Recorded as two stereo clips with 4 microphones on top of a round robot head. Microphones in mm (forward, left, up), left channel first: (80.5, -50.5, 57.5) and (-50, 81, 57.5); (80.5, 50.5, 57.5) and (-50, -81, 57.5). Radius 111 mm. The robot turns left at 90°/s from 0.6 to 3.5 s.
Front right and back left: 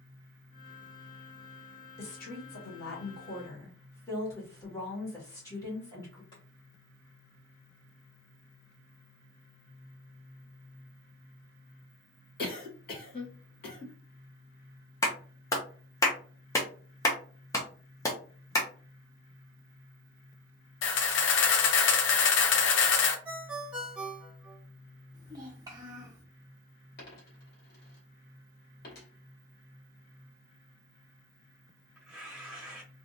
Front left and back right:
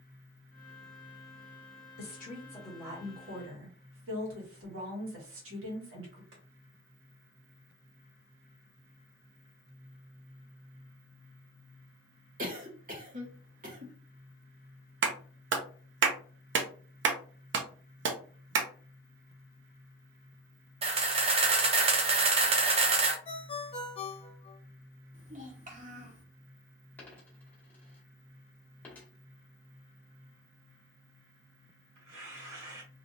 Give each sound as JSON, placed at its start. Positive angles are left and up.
{"t": 2.0, "sound": "a woman speaking", "azimuth_deg": 15, "distance_m": 1.9}
{"t": 6.3, "sound": "chopping", "azimuth_deg": -115, "distance_m": 2.0}
{"t": 12.4, "sound": "a cough", "azimuth_deg": -90, "distance_m": 1.9}
{"t": 15.0, "sound": "a clap", "azimuth_deg": -120, "distance_m": 0.7}
{"t": 20.8, "sound": "a camera shutter", "azimuth_deg": -75, "distance_m": 0.6}
{"t": 23.2, "sound": "a ringtone", "azimuth_deg": 60, "distance_m": 0.6}
{"t": 25.1, "sound": "a child speaking", "azimuth_deg": -160, "distance_m": 0.7}
{"t": 27.0, "sound": "a dropped coin", "azimuth_deg": -35, "distance_m": 1.1}
{"t": 31.9, "sound": "tearing paper", "azimuth_deg": -140, "distance_m": 1.8}